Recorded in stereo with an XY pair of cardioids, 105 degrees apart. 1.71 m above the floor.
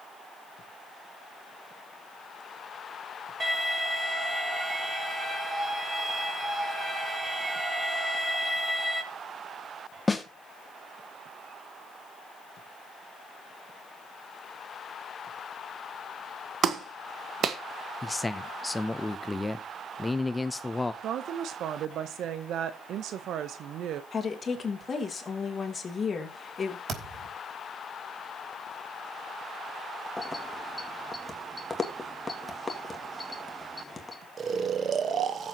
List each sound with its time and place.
3.4 s an alarm: 20° right, 6.5 m
10.1 s a snare drum: 20° left, 1.1 m
16.6 s a clap: 55° right, 1.5 m
18.0 s a man speaking: 15° left, 0.6 m
21.0 s a woman speaking: 70° right, 0.8 m
24.1 s a woman speaking: 35° left, 3 m
26.9 s a thud: 65° right, 4.5 m
30.2 s keys jangling: 20° left, 1.9 m
34.4 s snoring: 45° right, 1.4 m